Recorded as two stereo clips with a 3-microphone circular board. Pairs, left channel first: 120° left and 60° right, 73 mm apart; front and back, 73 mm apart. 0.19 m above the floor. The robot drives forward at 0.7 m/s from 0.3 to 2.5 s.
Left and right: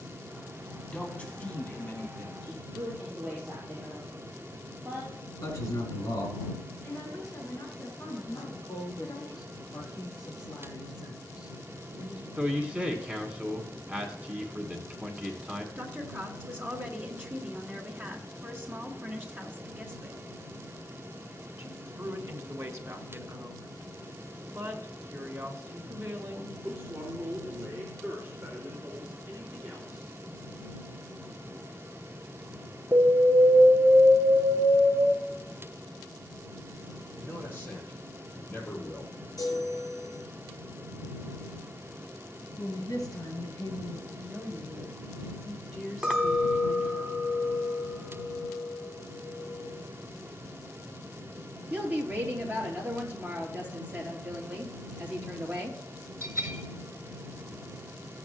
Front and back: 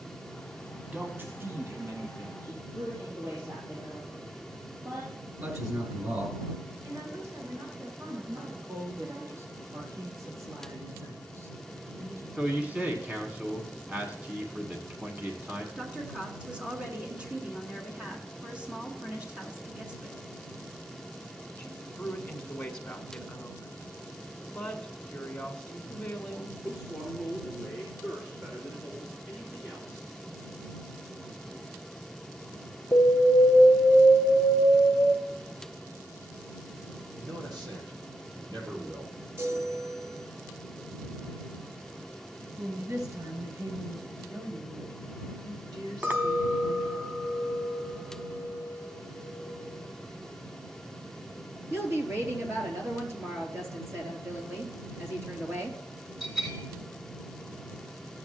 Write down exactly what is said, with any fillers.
Don't feed him anything. Just threw it into the waste out there. But... But is not the law. And at least I'm not the fun of not cold with our heaps of sliding. So you say council asked G for the twentieth time? Doctor Croft was already entreating on their behalf for a small furnished house in Guestwick. She threw it into the wastebasket unopened. But curiosity prevailing, the swan rolled away first better than almost anything else. Not a cent. Never will. And this time the payment was humiliated. Dear sweet. He'll be raving about another one tomorrow, Dustin said unfeelingly as he turned away.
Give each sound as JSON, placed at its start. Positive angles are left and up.
{"t": 0.9, "sound": "a man speaking", "azimuth_deg": 165, "distance_m": 1.3}
{"t": 2.4, "sound": "a woman speaking", "azimuth_deg": -130, "distance_m": 4.5}
{"t": 5.4, "sound": "a man speaking", "azimuth_deg": 150, "distance_m": 2.5}
{"t": 6.8, "sound": "a woman speaking", "azimuth_deg": 160, "distance_m": 2.5}
{"t": 8.3, "sound": "a man speaking", "azimuth_deg": 140, "distance_m": 4.5}
{"t": 12.4, "sound": "a man speaking", "azimuth_deg": -120, "distance_m": 1.7}
{"t": 15.8, "sound": "a woman speaking", "azimuth_deg": -110, "distance_m": 2.5}
{"t": 21.6, "sound": "a woman speaking", "azimuth_deg": -75, "distance_m": 1.7}
{"t": 26.6, "sound": "a man speaking", "azimuth_deg": -120, "distance_m": 3.0}
{"t": 32.9, "sound": "an alarm", "azimuth_deg": -20, "distance_m": 1.3}
{"t": 37.2, "sound": "a man speaking", "azimuth_deg": -175, "distance_m": 4.0}
{"t": 39.4, "sound": "a chime", "azimuth_deg": 140, "distance_m": 4.0}
{"t": 42.6, "sound": "a woman speaking", "azimuth_deg": 145, "distance_m": 2.5}
{"t": 44.1, "sound": "a woman speaking", "azimuth_deg": -150, "distance_m": 5.0}
{"t": 46.0, "sound": "a clink", "azimuth_deg": -130, "distance_m": 0.9}
{"t": 51.7, "sound": "a woman speaking", "azimuth_deg": -125, "distance_m": 3.5}
{"t": 56.2, "sound": "a bell", "azimuth_deg": -95, "distance_m": 2.0}